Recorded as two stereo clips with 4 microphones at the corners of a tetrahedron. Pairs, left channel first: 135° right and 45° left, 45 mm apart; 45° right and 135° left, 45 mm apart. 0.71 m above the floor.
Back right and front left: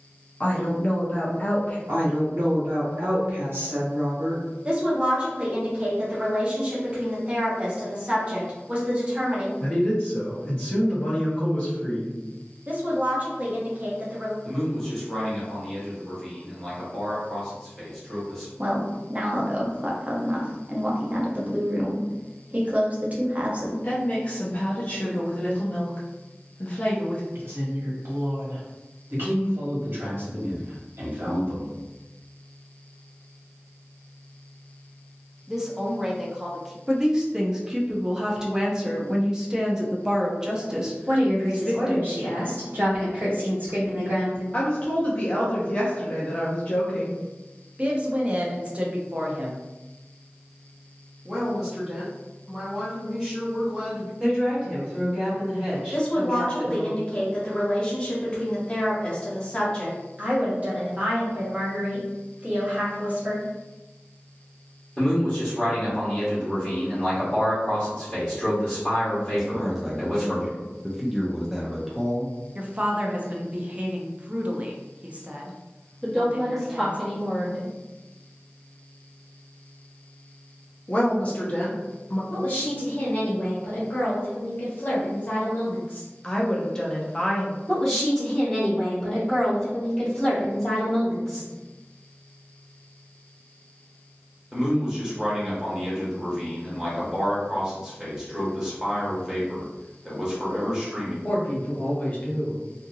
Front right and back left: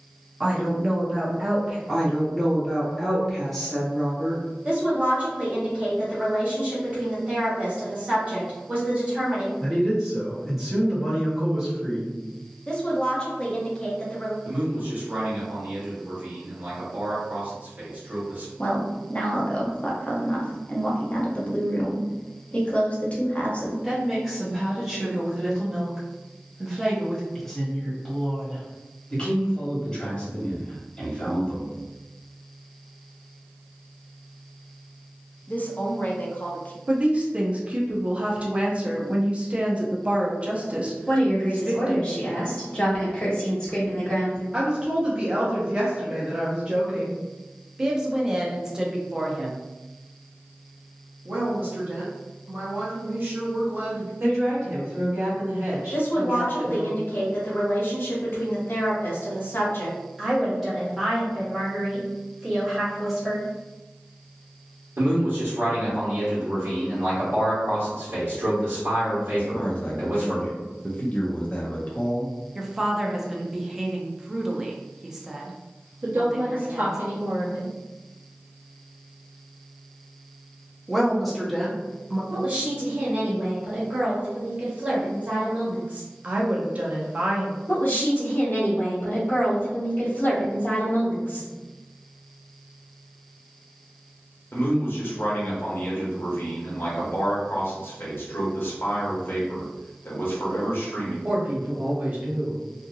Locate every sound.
0.4 s a woman speaking: 165° right, 0.7 m
1.9 s a woman speaking: 45° left, 1.3 m
4.7 s a woman speaking: 95° left, 1.3 m
9.6 s a man speaking: 155° right, 1.1 m
12.7 s a woman speaking: 15° left, 0.8 m
14.4 s a man speaking: 150° left, 1.2 m
18.6 s a woman speaking: straight ahead, 0.7 m
23.8 s a woman speaking: 135° right, 0.6 m
27.4 s a woman speaking: 40° left, 1.6 m
29.1 s a man speaking: 25° left, 1.3 m
35.5 s a woman speaking: 30° right, 0.6 m
36.9 s a woman speaking: 110° left, 0.6 m
41.1 s a woman speaking: 25° left, 1.5 m
44.5 s a woman speaking: 165° right, 0.6 m
47.8 s a woman speaking: 75° left, 0.5 m
51.2 s a woman speaking: 115° left, 0.9 m
54.2 s a woman speaking: 115° left, 1.4 m
55.9 s a woman speaking: 70° right, 1.1 m
60.2 s a woman speaking: 55° left, 1.2 m
65.0 s a man speaking: 140° left, 1.2 m
69.3 s a man speaking: 45° right, 0.5 m
72.5 s a woman speaking: 65° left, 0.5 m
76.0 s a woman speaking: 130° left, 1.1 m
80.9 s a woman speaking: 135° right, 0.6 m
82.3 s a woman speaking: 175° right, 1.3 m
86.2 s a woman speaking: 160° left, 0.6 m
87.7 s a woman speaking: 55° right, 1.3 m
94.5 s a man speaking: 30° right, 1.1 m
101.2 s a man speaking: straight behind, 1.1 m